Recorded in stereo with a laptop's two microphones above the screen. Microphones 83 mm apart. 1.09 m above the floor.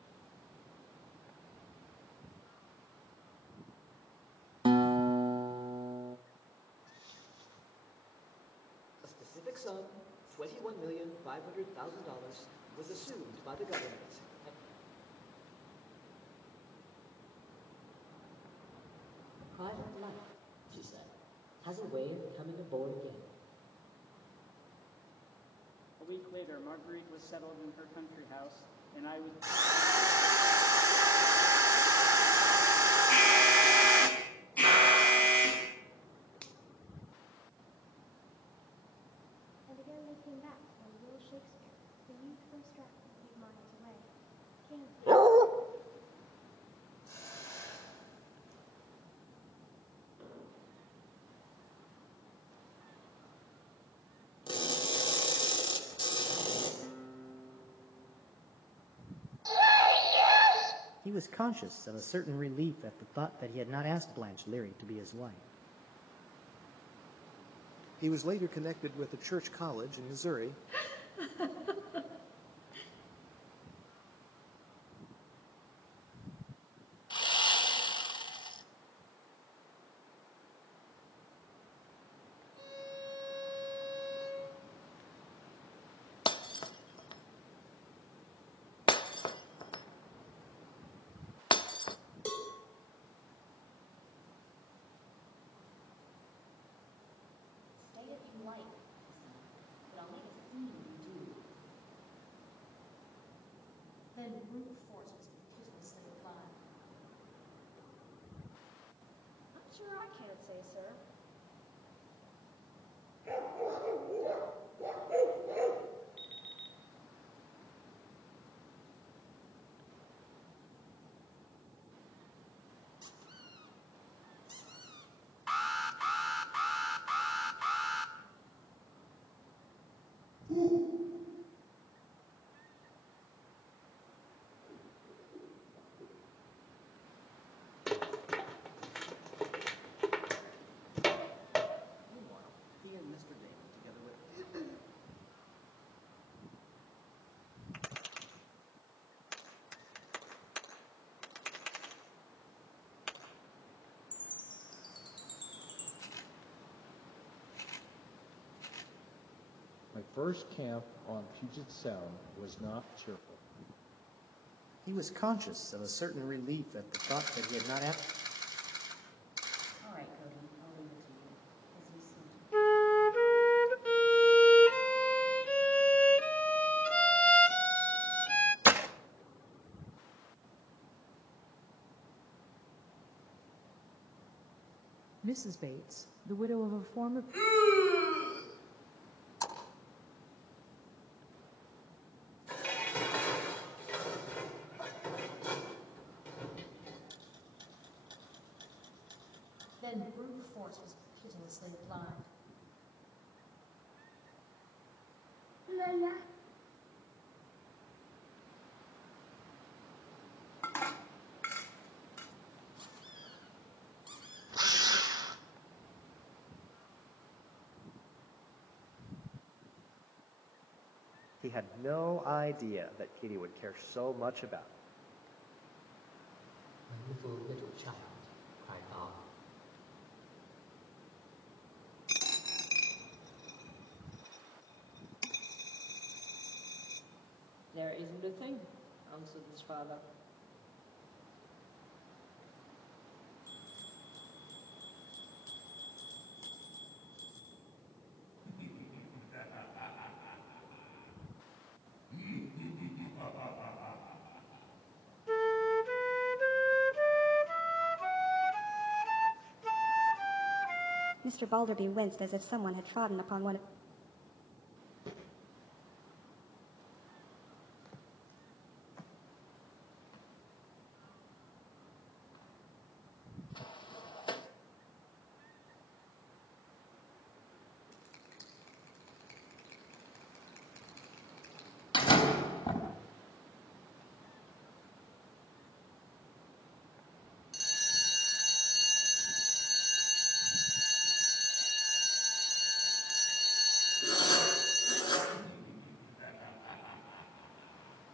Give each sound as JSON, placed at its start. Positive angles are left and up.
{"t": 4.7, "sound": "a guitar", "side_deg": -75, "distance_m": 0.6}
{"t": 6.7, "sound": "footsteps", "side_deg": -70, "distance_m": 8.0}
{"t": 9.0, "sound": "a man speaking", "side_deg": 0, "distance_m": 4.0}
{"t": 13.5, "sound": "a crack", "side_deg": 35, "distance_m": 1.0}
{"t": 19.4, "sound": "a man speaking", "side_deg": -80, "distance_m": 4.0}
{"t": 26.0, "sound": "a man speaking", "side_deg": 50, "distance_m": 1.9}
{"t": 29.4, "sound": "a drill", "side_deg": -40, "distance_m": 1.0}
{"t": 33.1, "sound": "an alarm", "side_deg": 20, "distance_m": 8.5}
{"t": 34.6, "sound": "a gunshot", "side_deg": -80, "distance_m": 5.5}
{"t": 36.4, "sound": "a finger snap", "side_deg": 15, "distance_m": 1.4}
{"t": 39.7, "sound": "a woman speaking", "side_deg": 10, "distance_m": 2.5}
{"t": 45.1, "sound": "a dog barking", "side_deg": -60, "distance_m": 1.4}
{"t": 47.1, "sound": "a hiss", "side_deg": 35, "distance_m": 4.5}
{"t": 50.2, "sound": "an explosion", "side_deg": -20, "distance_m": 5.0}
{"t": 54.5, "sound": "crushing", "side_deg": 85, "distance_m": 3.0}
{"t": 56.8, "sound": "a guitar", "side_deg": 20, "distance_m": 3.0}
{"t": 59.5, "sound": "a scream", "side_deg": -50, "distance_m": 3.5}
{"t": 61.0, "sound": "a man speaking", "side_deg": -30, "distance_m": 0.6}
{"t": 68.0, "sound": "a man speaking", "side_deg": -35, "distance_m": 0.6}
{"t": 70.7, "sound": "a giggle", "side_deg": 20, "distance_m": 1.7}
{"t": 77.1, "sound": "sawing", "side_deg": 70, "distance_m": 0.7}
{"t": 82.6, "sound": "a violin", "side_deg": -55, "distance_m": 5.5}
{"t": 86.3, "sound": "breaking glass", "side_deg": 75, "distance_m": 0.5}
{"t": 92.2, "sound": "a cowbell", "side_deg": 20, "distance_m": 4.5}
{"t": 97.8, "sound": "a woman speaking", "side_deg": -70, "distance_m": 7.5}
{"t": 104.2, "sound": "a woman speaking", "side_deg": 45, "distance_m": 6.5}
{"t": 109.5, "sound": "a woman speaking", "side_deg": -75, "distance_m": 2.5}
{"t": 113.3, "sound": "a dog barking", "side_deg": -25, "distance_m": 5.0}
{"t": 116.2, "sound": "an alarm clock", "side_deg": 10, "distance_m": 7.0}
{"t": 123.0, "sound": "a squeak", "side_deg": -70, "distance_m": 2.5}
{"t": 125.5, "sound": "an alarm", "side_deg": 0, "distance_m": 2.0}
{"t": 130.5, "sound": "a shout", "side_deg": -65, "distance_m": 2.0}
{"t": 134.6, "sound": "a whoosh", "side_deg": -5, "distance_m": 8.0}
{"t": 137.9, "sound": "a rattle", "side_deg": 5, "distance_m": 1.6}
{"t": 142.1, "sound": "a man speaking", "side_deg": -45, "distance_m": 3.0}
{"t": 144.3, "sound": "throat clearing", "side_deg": -35, "distance_m": 3.0}
{"t": 147.7, "sound": "tapping", "side_deg": 5, "distance_m": 3.0}
{"t": 154.1, "sound": "a chime", "side_deg": 70, "distance_m": 3.0}
{"t": 156.0, "sound": "a camera shutter", "side_deg": 40, "distance_m": 0.9}
{"t": 159.9, "sound": "a man speaking", "side_deg": 55, "distance_m": 0.7}
{"t": 164.9, "sound": "a man speaking", "side_deg": -40, "distance_m": 1.4}
{"t": 166.9, "sound": "a camera shutter", "side_deg": -60, "distance_m": 3.5}
{"t": 169.8, "sound": "a woman speaking", "side_deg": -30, "distance_m": 6.0}
{"t": 172.5, "sound": "a flute", "side_deg": 20, "distance_m": 0.5}
{"t": 173.8, "sound": "a violin", "side_deg": 15, "distance_m": 0.7}
{"t": 178.7, "sound": "breaking glass", "side_deg": -25, "distance_m": 0.7}
{"t": 185.2, "sound": "a woman speaking", "side_deg": -40, "distance_m": 0.6}
{"t": 187.3, "sound": "a scream", "side_deg": 20, "distance_m": 8.5}
{"t": 189.4, "sound": "a splash", "side_deg": 40, "distance_m": 2.5}
{"t": 192.5, "sound": "dishes clattering", "side_deg": 15, "distance_m": 2.5}
{"t": 197.1, "sound": "ticking", "side_deg": -65, "distance_m": 8.5}
{"t": 199.8, "sound": "a woman speaking", "side_deg": -55, "distance_m": 6.0}
{"t": 205.7, "sound": "a child speaking", "side_deg": -50, "distance_m": 1.0}
{"t": 210.6, "sound": "dishes clattering", "side_deg": 30, "distance_m": 1.0}
{"t": 212.8, "sound": "a squeak", "side_deg": -75, "distance_m": 4.5}
{"t": 214.5, "sound": "a drill", "side_deg": -50, "distance_m": 0.9}
{"t": 221.4, "sound": "a man speaking", "side_deg": -35, "distance_m": 0.7}
{"t": 226.9, "sound": "a man speaking", "side_deg": -80, "distance_m": 4.5}
{"t": 232.1, "sound": "a dropped coin", "side_deg": 45, "distance_m": 0.9}
{"t": 237.7, "sound": "a woman speaking", "side_deg": -80, "distance_m": 2.0}
{"t": 243.5, "sound": "a bell", "side_deg": -35, "distance_m": 8.5}
{"t": 248.4, "sound": "laughter", "side_deg": 40, "distance_m": 8.5}
{"t": 255.3, "sound": "a flute", "side_deg": 5, "distance_m": 0.5}
{"t": 261.2, "sound": "a woman speaking", "side_deg": -70, "distance_m": 0.9}
{"t": 265.1, "sound": "a thud", "side_deg": -55, "distance_m": 8.5}
{"t": 267.9, "sound": "footsteps", "side_deg": 10, "distance_m": 2.0}
{"t": 273.6, "sound": "a sliding door", "side_deg": 70, "distance_m": 0.8}
{"t": 277.9, "sound": "a finger snap", "side_deg": 30, "distance_m": 6.5}
{"t": 281.9, "sound": "a door slam", "side_deg": 85, "distance_m": 3.5}
{"t": 287.5, "sound": "a bell", "side_deg": -5, "distance_m": 1.4}
{"t": 294.0, "sound": "writing", "side_deg": 60, "distance_m": 7.0}
{"t": 295.3, "sound": "laughter", "side_deg": 60, "distance_m": 8.5}